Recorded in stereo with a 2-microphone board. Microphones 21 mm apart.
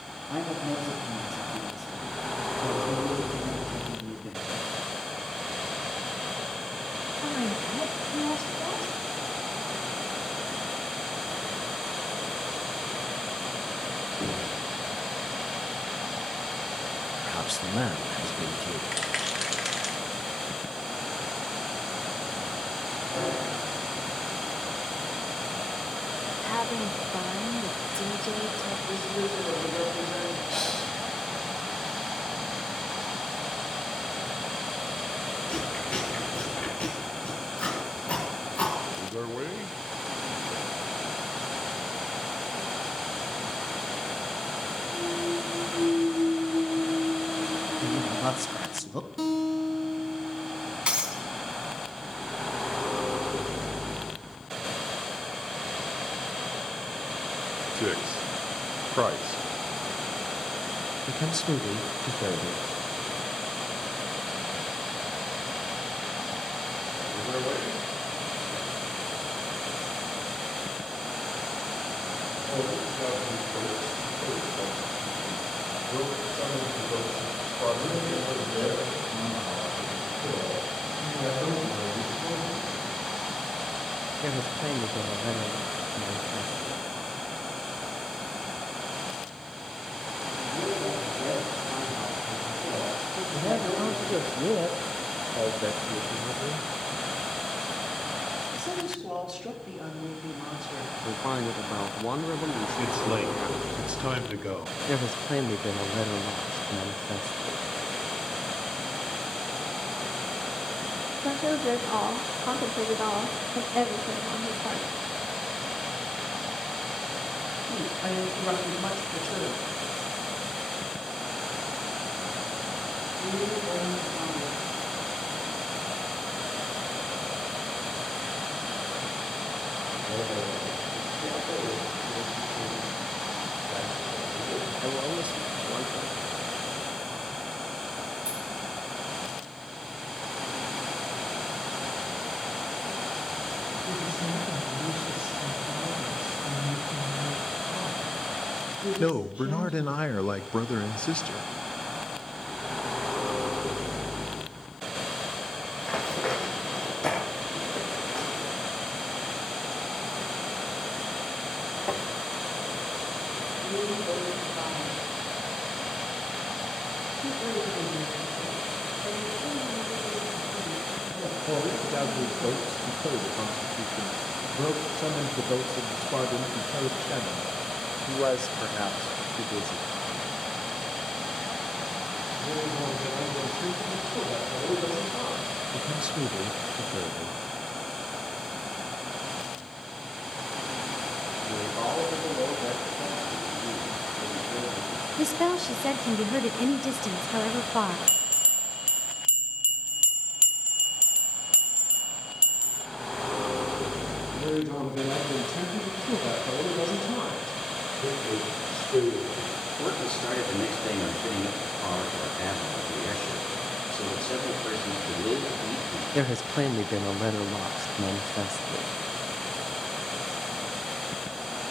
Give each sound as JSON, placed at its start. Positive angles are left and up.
{"t": 0.3, "sound": "a man speaking", "side_deg": 0, "distance_m": 3.0}
{"t": 7.2, "sound": "a woman speaking", "side_deg": 50, "distance_m": 1.8}
{"t": 14.2, "sound": "knocking", "side_deg": 25, "distance_m": 4.5}
{"t": 17.2, "sound": "a man speaking", "side_deg": -5, "distance_m": 0.8}
{"t": 18.9, "sound": "a rattle", "side_deg": -15, "distance_m": 2.0}
{"t": 23.1, "sound": "a piano", "side_deg": 0, "distance_m": 6.5}
{"t": 26.4, "sound": "a woman speaking", "side_deg": 45, "distance_m": 0.8}
{"t": 28.9, "sound": "a woman speaking", "side_deg": 70, "distance_m": 5.5}
{"t": 30.5, "sound": "breathing", "side_deg": 30, "distance_m": 1.7}
{"t": 35.5, "sound": "chewing", "side_deg": 80, "distance_m": 8.5}
{"t": 38.9, "sound": "a man speaking", "side_deg": -35, "distance_m": 0.7}
{"t": 44.9, "sound": "a clunk", "side_deg": 20, "distance_m": 5.5}
{"t": 47.8, "sound": "a woman speaking", "side_deg": -5, "distance_m": 1.3}
{"t": 49.2, "sound": "a guitar", "side_deg": 0, "distance_m": 2.5}
{"t": 50.9, "sound": "breaking glass", "side_deg": -50, "distance_m": 3.0}
{"t": 57.8, "sound": "a man speaking", "side_deg": -65, "distance_m": 0.8}
{"t": 61.1, "sound": "a man speaking", "side_deg": 30, "distance_m": 1.1}
{"t": 67.0, "sound": "a man speaking", "side_deg": 0, "distance_m": 5.0}
{"t": 72.5, "sound": "a man speaking", "side_deg": 75, "distance_m": 6.0}
{"t": 77.7, "sound": "a man speaking", "side_deg": -45, "distance_m": 8.5}
{"t": 84.2, "sound": "a woman speaking", "side_deg": -60, "distance_m": 0.8}
{"t": 90.5, "sound": "a man speaking", "side_deg": -10, "distance_m": 5.5}
{"t": 93.2, "sound": "a man speaking", "side_deg": -75, "distance_m": 0.8}
{"t": 98.5, "sound": "a man speaking", "side_deg": -30, "distance_m": 4.5}
{"t": 101.0, "sound": "a man speaking", "side_deg": 55, "distance_m": 0.8}
{"t": 102.8, "sound": "a man speaking", "side_deg": -65, "distance_m": 1.2}
{"t": 104.9, "sound": "a woman speaking", "side_deg": 45, "distance_m": 0.6}
{"t": 111.2, "sound": "a woman speaking", "side_deg": -45, "distance_m": 1.1}
{"t": 117.7, "sound": "a woman speaking", "side_deg": 45, "distance_m": 1.5}
{"t": 123.2, "sound": "a woman speaking", "side_deg": -50, "distance_m": 4.5}
{"t": 130.0, "sound": "a man speaking", "side_deg": -50, "distance_m": 5.5}
{"t": 134.8, "sound": "a man speaking", "side_deg": -85, "distance_m": 0.7}
{"t": 138.2, "sound": "keys jangling", "side_deg": -60, "distance_m": 4.0}
{"t": 143.9, "sound": "a woman speaking", "side_deg": -85, "distance_m": 5.5}
{"t": 149.0, "sound": "a man speaking", "side_deg": 70, "distance_m": 0.5}
{"t": 155.8, "sound": "running footsteps", "side_deg": 45, "distance_m": 5.5}
{"t": 161.9, "sound": "tapping", "side_deg": 0, "distance_m": 0.7}
{"t": 163.6, "sound": "a woman speaking", "side_deg": -25, "distance_m": 7.0}
{"t": 167.2, "sound": "a woman speaking", "side_deg": 55, "distance_m": 9.5}
{"t": 171.5, "sound": "a man speaking", "side_deg": 5, "distance_m": 1.4}
{"t": 178.1, "sound": "a man speaking", "side_deg": 45, "distance_m": 0.8}
{"t": 182.4, "sound": "a man speaking", "side_deg": 75, "distance_m": 7.0}
{"t": 185.7, "sound": "a man speaking", "side_deg": -60, "distance_m": 0.7}
{"t": 191.4, "sound": "a man speaking", "side_deg": 65, "distance_m": 4.0}
{"t": 195.2, "sound": "a woman speaking", "side_deg": -15, "distance_m": 1.0}
{"t": 198.1, "sound": "a bell", "side_deg": -40, "distance_m": 0.7}
{"t": 204.3, "sound": "a man speaking", "side_deg": 40, "distance_m": 3.0}
{"t": 208.0, "sound": "a man speaking", "side_deg": 55, "distance_m": 8.0}
{"t": 209.8, "sound": "a man speaking", "side_deg": 70, "distance_m": 3.5}
{"t": 216.1, "sound": "a woman speaking", "side_deg": -5, "distance_m": 0.7}